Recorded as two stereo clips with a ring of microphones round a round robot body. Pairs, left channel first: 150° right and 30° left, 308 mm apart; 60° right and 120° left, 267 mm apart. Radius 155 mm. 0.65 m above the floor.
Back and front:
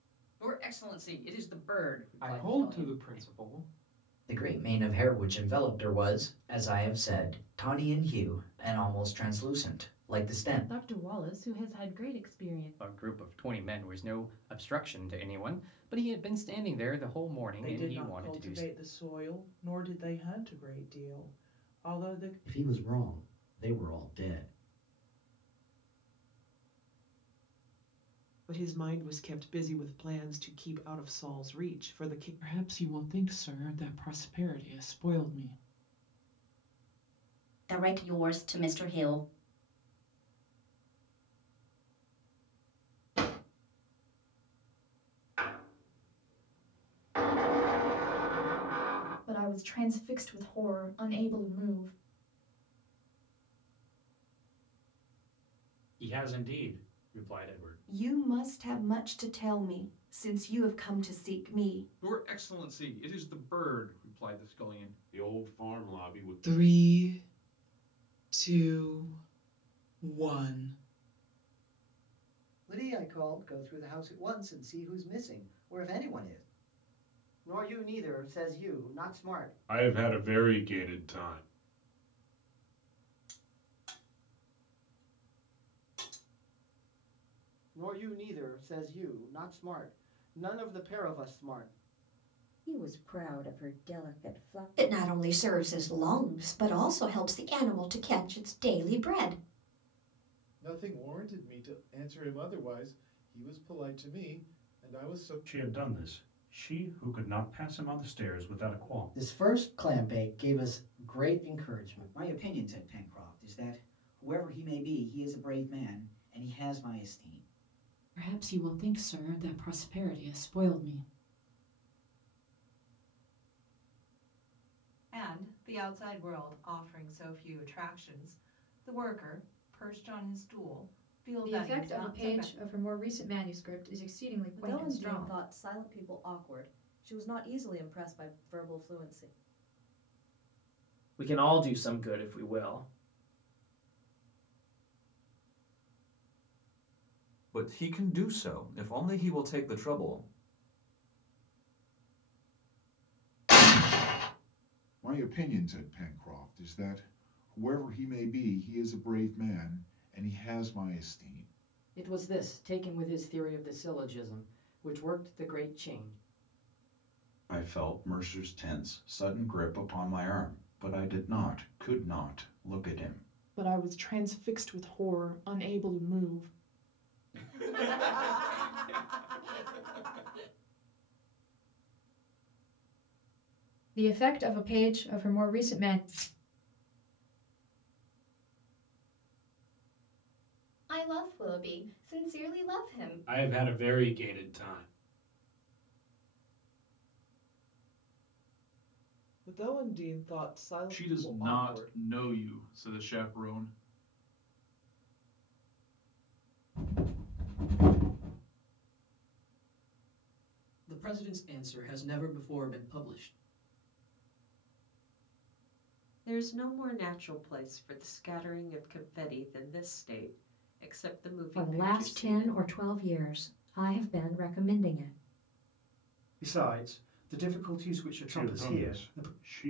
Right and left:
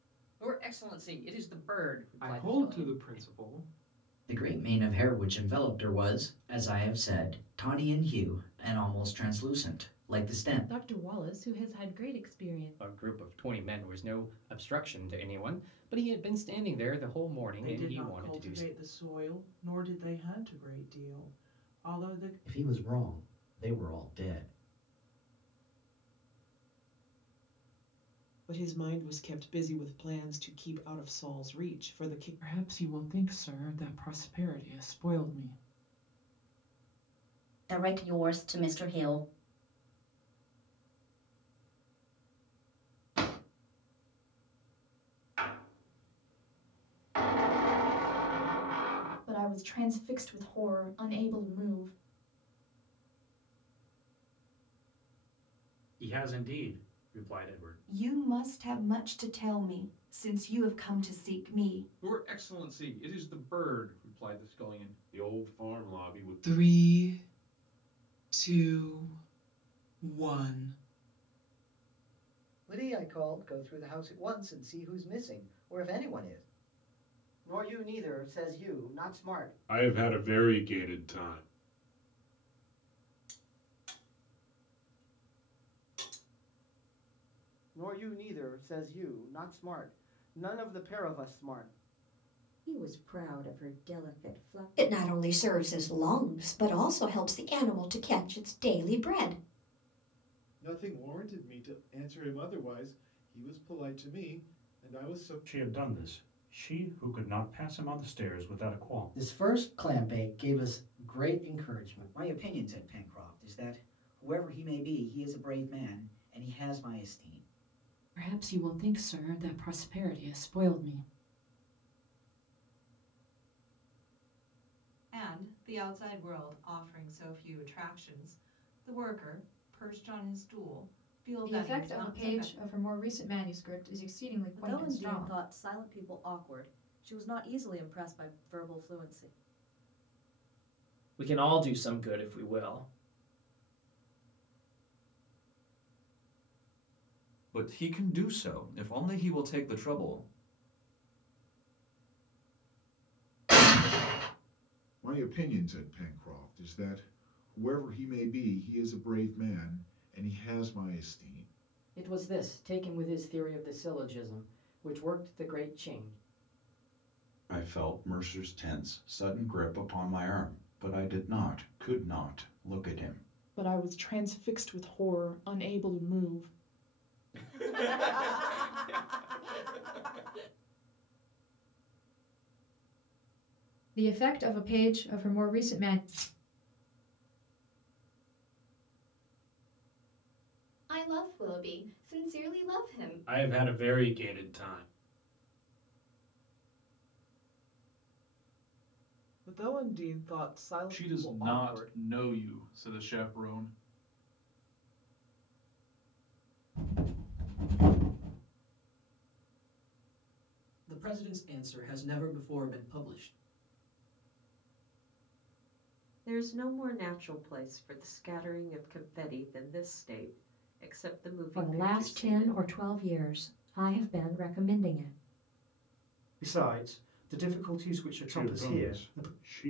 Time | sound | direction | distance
0.4 | a man speaking | 150° right | 1.1 m
2.2 | a man speaking | 100° left | 1.1 m
4.3 | a man speaking | 135° left | 1.7 m
10.7 | a woman speaking | 135° left | 0.5 m
12.8 | a man speaking | 115° left | 0.5 m
17.6 | a woman speaking | 135° left | 1.3 m
22.4 | a man speaking | 150° right | 1.3 m
28.5 | a woman speaking | 50° right | 0.5 m
32.4 | a woman speaking | 125° right | 0.6 m
37.7 | a woman speaking | 165° right | 1.0 m
43.2 | a drawer | 100° left | 0.9 m
45.4 | a squeak | 115° left | 1.0 m
49.3 | a woman speaking | 150° left | 1.7 m
56.0 | a man speaking | 155° left | 1.4 m
57.9 | a woman speaking | 120° left | 1.5 m
62.0 | a man speaking | 170° right | 0.7 m
65.1 | a man speaking | 170° right | 1.0 m
66.4 | a woman speaking | 90° left | 1.8 m
72.7 | a man speaking | 40° left | 1.0 m
77.5 | a man speaking | 110° left | 1.8 m
79.7 | a man speaking | 50° right | 0.8 m
83.3 | a crack | 105° left | 1.7 m
87.8 | a man speaking | 5° left | 0.6 m
92.7 | a woman speaking | 130° left | 1.3 m
94.8 | a woman speaking | 10° right | 0.9 m
100.6 | a man speaking | 30° right | 0.8 m
105.5 | a man speaking | 80° left | 1.0 m
109.2 | a man speaking | 90° right | 1.1 m
112.1 | a man speaking | 150° left | 1.5 m
118.2 | a woman speaking | 90° left | 1.8 m
125.1 | a woman speaking | 115° left | 1.6 m
131.4 | a woman speaking | 5° left | 1.2 m
134.6 | a woman speaking | 105° left | 1.0 m
141.2 | a man speaking | 135° left | 0.5 m
147.5 | a man speaking | 75° right | 0.6 m
153.5 | an explosion | 155° right | 0.7 m
155.0 | a man speaking | 95° right | 0.8 m
162.0 | a man speaking | 150° right | 0.8 m
167.5 | a man speaking | 155° left | 1.1 m
173.6 | a woman speaking | 15° right | 0.5 m
177.3 | laughter | 30° left | 0.7 m
184.0 | a woman speaking | 100° right | 0.7 m
186.1 | keys jangling | 145° left | 1.6 m
190.9 | a woman speaking | 140° left | 1.7 m
193.3 | a man speaking | 40° left | 1.1 m
199.5 | a woman speaking | 160° left | 1.0 m
200.9 | a man speaking | 170° left | 1.3 m
206.8 | breathing | 115° left | 1.4 m
210.9 | a man speaking | 145° left | 1.9 m
216.3 | a woman speaking | 160° right | 0.7 m
221.6 | a woman speaking | 165° left | 0.8 m
226.4 | a man speaking | 90° left | 1.7 m
228.3 | a man speaking | 65° right | 0.8 m